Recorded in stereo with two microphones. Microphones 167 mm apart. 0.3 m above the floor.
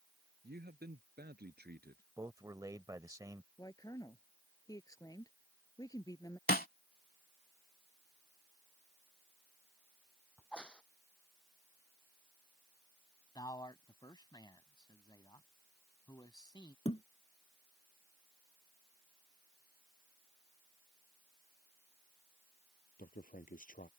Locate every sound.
0.4 s a man speaking: 70° right (ahead or behind)
2.2 s a man speaking: 20° right (ahead or behind)
3.6 s a woman speaking: 20° left (ahead or behind)
6.5 s a snare drum: 60° left (ahead or behind)
10.4 s a crack: 5° left (ahead or behind)
13.3 s a man speaking: 25° left (ahead or behind)
16.9 s a thud: 40° left (ahead or behind)
23.0 s a man speaking: 55° left (ahead or behind)